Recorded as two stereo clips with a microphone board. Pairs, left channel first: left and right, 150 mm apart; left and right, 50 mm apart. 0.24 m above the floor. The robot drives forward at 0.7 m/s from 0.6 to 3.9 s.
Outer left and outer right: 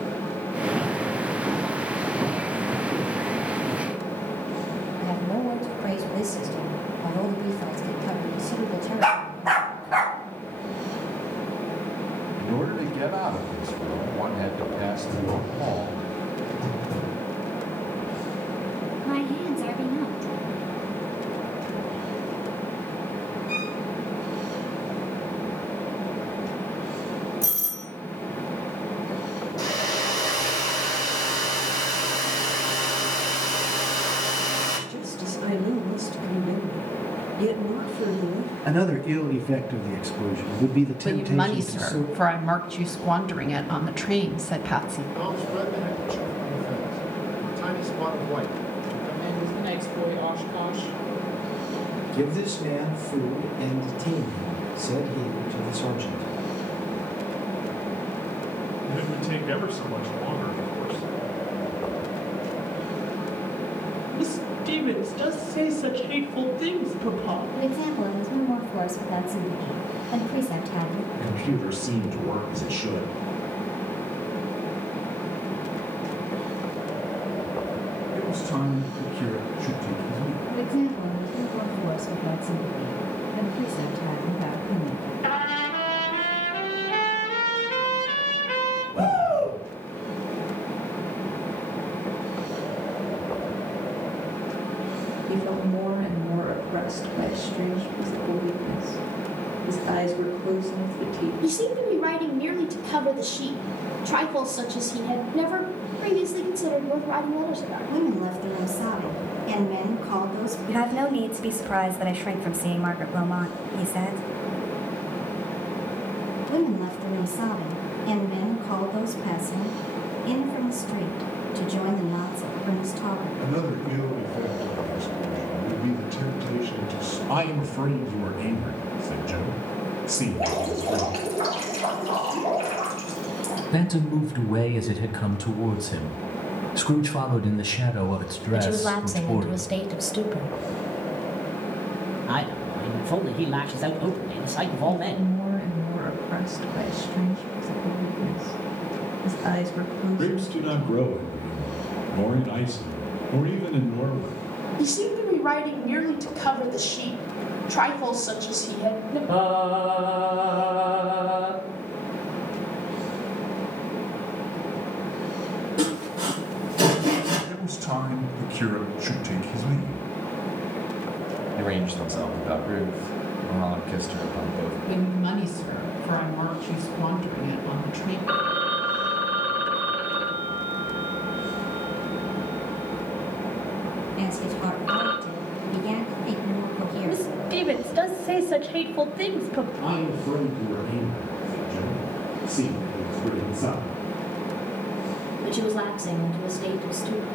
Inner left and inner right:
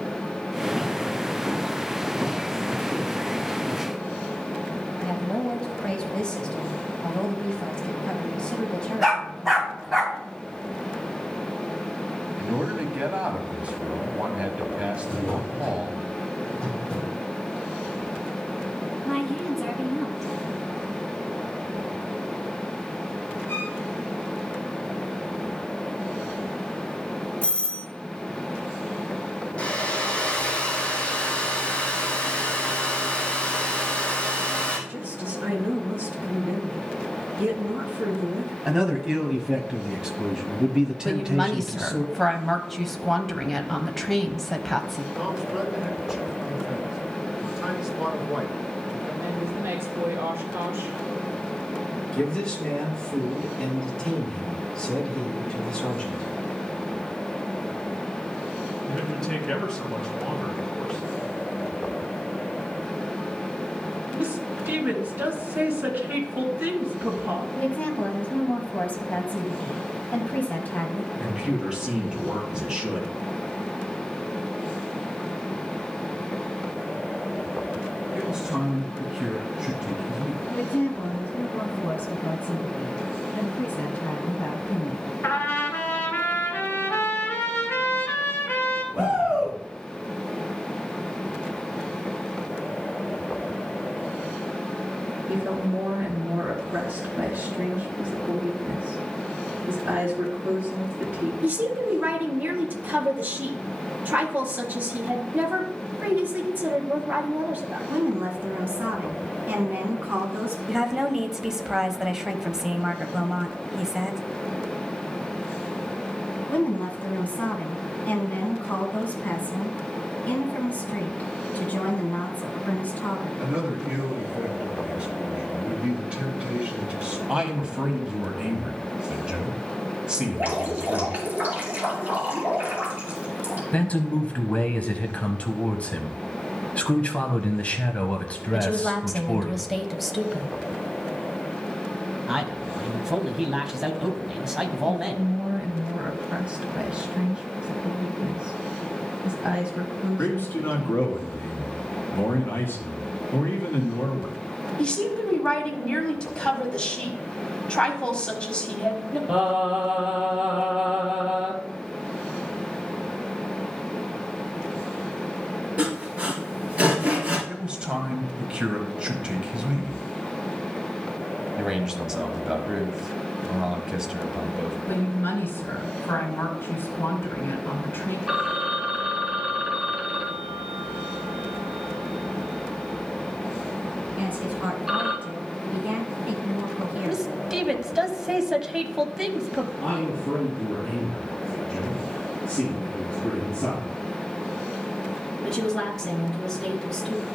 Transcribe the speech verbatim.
I have no word of praise for this system. My old refunds can cover considerable terms. In order to get out of this room, one had to pass through a hall. My hands are benumbed. Another ill effect of the explosion would be the temptation money, to sir, sort for I marked you squandering it on the train, said Patsy. I'll spread the handkerchief on the fence. Tiny spot of white. And who's the next boy, Oshkosh? Give this man food and detain him, said he to the sergeant. And it would take ever so much longer, of course. Stevens does say such hateful things, Papa. For example, there was no more force without seeing and precept had it. The computer seemed to work as it should. It was time the cure should take his leave. For example, there was no more force without seeing and precept had it without opinion. He felt more and more oppressed by a strange physical weakness. His eyes were closing with fatigue. He seemed to be riding merely to cover the sheep, trifles such as he had never previously considered worth writing letters about. Women left the room sobbing, and men called those... You have no need to be surprised that I shrink from seeing Margaret Beaumont, he said. Women left the room sobbing, and men called those passing in from the street to join the knots of Prince Talbot. Another ill effect of the explosion would be the temptation to... I am afraid you are angry, said Joe. See, Benton moved away as it had come towards him. Scrooge followed in the shadow of its dress. But she was lapsing into a state of stupor. I don't mind, if only he lashes out openly in the sight of all men. More and more oppressed by a strange physical weakness. His eyes were closed. Grapes do not grow in nor in Iceland, or even in Norway. He seemed to be riding merely to cover the sheep, trifles such as he had... Uh... It was time the curate should take his leave. They ranged themselves about Ruth. Morella kissed her upon both. Bring me money, sir, for I marked you squandering it on the train. As his heart acted, he began to think more coherently. Miss Stevens does say such hateful things, Papa. I am afraid you are angry, said Joe, seeing that he was very inside. But she was lapsing into a state of stupor.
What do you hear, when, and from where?
5.0 s a woman speaking: 20° left (ahead or behind), 1.6 m
9.0 s a dog barking: 5° right (ahead or behind), 4 m
12.4 s a man speaking: 30° right (ahead or behind), 1.5 m
15.1 s a drawer: 20° left (ahead or behind), 4.5 m
19.0 s a woman speaking: 5° left (ahead or behind), 3 m
23.5 s a violin: 60° left (ahead or behind), 2 m
27.4 s a doorbell: 30° left (ahead or behind), 2.5 m
29.6 s a hair dryer: 25° left (ahead or behind), 2.0 m
34.9 s a woman speaking: 45° right (ahead or behind), 3 m
38.6 s a man speaking: 15° right (ahead or behind), 1.6 m
41.0 s a woman speaking: 5° left (ahead or behind), 1.0 m
45.1 s a man speaking: 10° right (ahead or behind), 3 m
49.2 s a woman speaking: 70° right (ahead or behind), 2.5 m
52.1 s a man speaking: 15° left (ahead or behind), 4.5 m
58.9 s a man speaking: 10° left (ahead or behind), 3 m
64.1 s a woman speaking: 50° right (ahead or behind), 3.5 m
67.5 s a woman speaking: 40° left (ahead or behind), 1.8 m
71.2 s a man speaking: 20° right (ahead or behind), 4.5 m
78.1 s a man speaking: 20° right (ahead or behind), 1.5 m
80.5 s a woman speaking: 40° left (ahead or behind), 1.6 m
85.2 s a trumpet: 65° left (ahead or behind), 2 m
88.9 s a shout: 25° right (ahead or behind), 3 m
95.3 s a woman speaking: 45° right (ahead or behind), 3.5 m
101.4 s a woman speaking: 45° right (ahead or behind), 3 m
107.9 s a woman speaking: 55° right (ahead or behind), 3 m
110.7 s a woman speaking: 10° right (ahead or behind), 0.9 m
116.5 s a woman speaking: 40° left (ahead or behind), 2 m
123.4 s a man speaking: 25° right (ahead or behind), 5 m
127.3 s a man speaking: 20° right (ahead or behind), 1.6 m
130.1 s dripping: 45° right (ahead or behind), 4.5 m
133.7 s a man speaking: 30° left (ahead or behind), 1.1 m
138.5 s a woman speaking: centre (ahead or behind), 1.1 m
142.3 s a man speaking: 15° right (ahead or behind), 1.2 m
144.9 s a woman speaking: 25° right (ahead or behind), 1.6 m
150.2 s a man speaking: 55° left (ahead or behind), 2 m
154.8 s a woman speaking: 25° left (ahead or behind), 1.6 m
159.3 s singing: 20° right (ahead or behind), 3.5 m
165.8 s sawing: 35° right (ahead or behind), 3.5 m
167.5 s a man speaking: 20° right (ahead or behind), 1.2 m
171.6 s a man speaking: 10° right (ahead or behind), 1.1 m
174.9 s a woman speaking: 60° left (ahead or behind), 2.5 m
178.3 s a phone ringing: 15° right (ahead or behind), 1.1 m
184.2 s a woman speaking: 40° right (ahead or behind), 2.5 m
187.1 s a woman speaking: 10° right (ahead or behind), 1.1 m
189.8 s a man speaking: 10° left (ahead or behind), 4 m
195.4 s a woman speaking: 10° left (ahead or behind), 4 m